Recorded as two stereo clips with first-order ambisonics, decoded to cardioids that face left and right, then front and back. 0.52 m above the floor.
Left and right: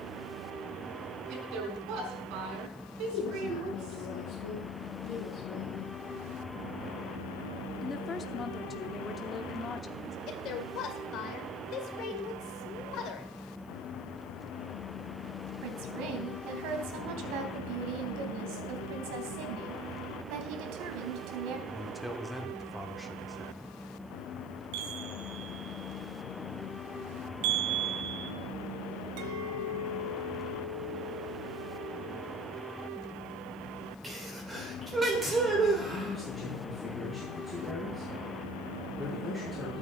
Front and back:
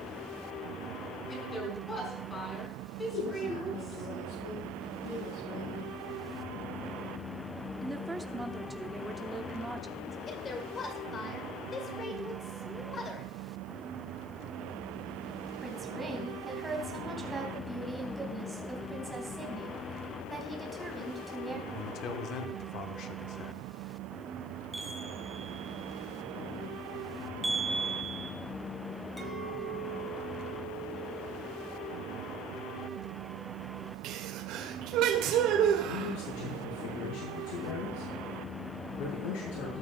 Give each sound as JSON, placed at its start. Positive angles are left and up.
{"t": 1.3, "sound": "a woman speaking", "azimuth_deg": -70, "distance_m": 4.5}
{"t": 3.1, "sound": "a woman speaking", "azimuth_deg": 35, "distance_m": 8.0}
{"t": 7.8, "sound": "a woman speaking", "azimuth_deg": 105, "distance_m": 0.6}
{"t": 10.3, "sound": "a woman speaking", "azimuth_deg": 60, "distance_m": 2.0}
{"t": 15.6, "sound": "a woman speaking", "azimuth_deg": -95, "distance_m": 3.0}
{"t": 21.7, "sound": "a man speaking", "azimuth_deg": -5, "distance_m": 1.0}
{"t": 24.7, "sound": "a chime", "azimuth_deg": -95, "distance_m": 1.8}
{"t": 29.2, "sound": "a clink", "azimuth_deg": -90, "distance_m": 1.5}
{"t": 34.0, "sound": "a sneeze", "azimuth_deg": -160, "distance_m": 1.8}
{"t": 35.9, "sound": "a man speaking", "azimuth_deg": 0, "distance_m": 7.5}